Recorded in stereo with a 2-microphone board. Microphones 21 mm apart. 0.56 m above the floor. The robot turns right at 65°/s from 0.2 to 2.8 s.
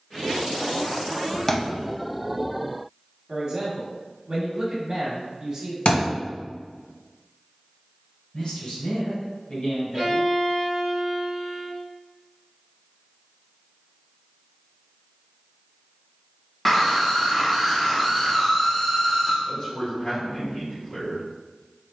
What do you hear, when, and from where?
1.5 s a thud: 25° left (ahead or behind), 0.6 m; by 1.9 s centre (ahead or behind), 0.6 m
3.3 s a man speaking: 45° right (ahead or behind), 1.3 m
5.8 s a thud: 70° left (ahead or behind), 1.6 m
8.3 s a man speaking: 50° left (ahead or behind), 2.0 m
9.9 s a violin: 20° right (ahead or behind), 1.9 m
16.6 s a scream: 5° left (ahead or behind), 0.7 m
19.4 s a man speaking: 30° left (ahead or behind), 1.8 m